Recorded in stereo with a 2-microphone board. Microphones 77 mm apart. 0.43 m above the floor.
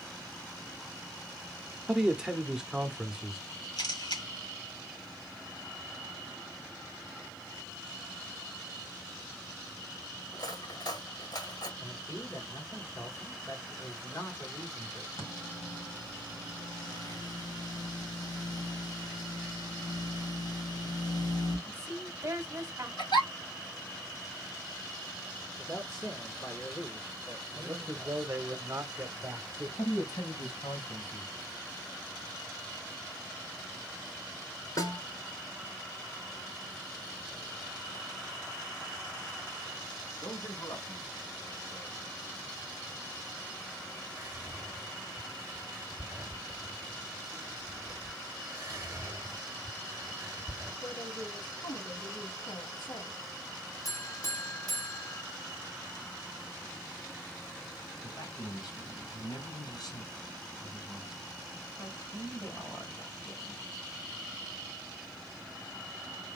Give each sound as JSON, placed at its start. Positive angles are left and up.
{"t": 1.9, "sound": "a man speaking", "side_deg": -5, "distance_m": 0.9}
{"t": 3.8, "sound": "a camera shutter", "side_deg": 70, "distance_m": 1.7}
{"t": 10.3, "sound": "cutlery clinking", "side_deg": 60, "distance_m": 1.0}
{"t": 11.8, "sound": "a man speaking", "side_deg": 45, "distance_m": 1.9}
{"t": 15.2, "sound": "a microwave", "side_deg": 60, "distance_m": 3.5}
{"t": 21.7, "sound": "a woman speaking", "side_deg": -35, "distance_m": 1.6}
{"t": 23.0, "sound": "a giggle", "side_deg": 75, "distance_m": 3.0}
{"t": 25.6, "sound": "a man speaking", "side_deg": 75, "distance_m": 3.0}
{"t": 27.6, "sound": "a man speaking", "side_deg": -30, "distance_m": 1.2}
{"t": 29.8, "sound": "a man speaking", "side_deg": 65, "distance_m": 2.0}
{"t": 34.8, "sound": "a snare drum", "side_deg": 45, "distance_m": 3.5}
{"t": 40.2, "sound": "a man speaking", "side_deg": 50, "distance_m": 3.0}
{"t": 44.2, "sound": "whispering", "side_deg": -40, "distance_m": 1.8}
{"t": 50.8, "sound": "a woman speaking", "side_deg": 70, "distance_m": 2.5}
{"t": 53.9, "sound": "a buzzer", "side_deg": 50, "distance_m": 1.9}
{"t": 58.0, "sound": "a man speaking", "side_deg": 65, "distance_m": 2.5}
{"t": 61.8, "sound": "a woman speaking", "side_deg": 35, "distance_m": 2.5}